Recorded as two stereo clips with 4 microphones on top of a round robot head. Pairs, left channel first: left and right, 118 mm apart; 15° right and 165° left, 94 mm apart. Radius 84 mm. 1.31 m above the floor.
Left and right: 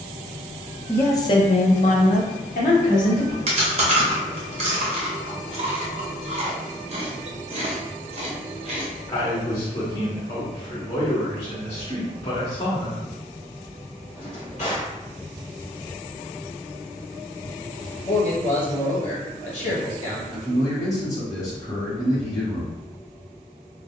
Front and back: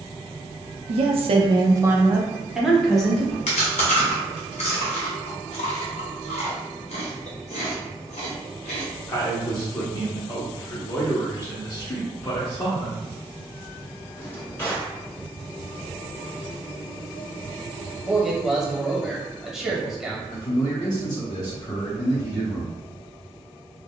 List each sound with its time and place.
0.9 s a woman speaking: 165° left, 0.7 m; by 3.4 s 70° left, 1.5 m
3.5 s chewing: 40° right, 0.6 m
9.1 s a man speaking: 30° left, 0.8 m
14.1 s a drawer: 50° left, 1.4 m
18.0 s a man speaking: 80° left, 1.4 m
20.3 s a man speaking: 30° left, 1.9 m